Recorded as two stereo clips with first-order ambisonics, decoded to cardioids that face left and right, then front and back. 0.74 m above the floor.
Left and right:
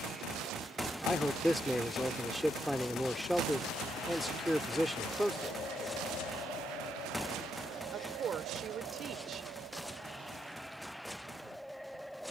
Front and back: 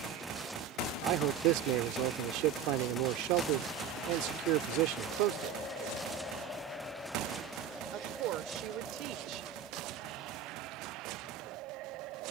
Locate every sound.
1.0 s a man speaking: straight behind
7.9 s a woman speaking: 150° right